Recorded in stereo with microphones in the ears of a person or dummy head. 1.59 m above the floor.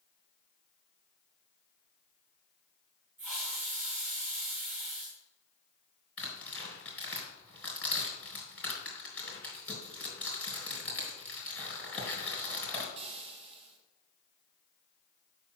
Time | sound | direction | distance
3.2 | a hiss | 5° right (ahead or behind) | 3 m
6.2 | tearing paper | 5° left (ahead or behind) | 4 m
13.0 | frying | 35° right (ahead or behind) | 1.1 m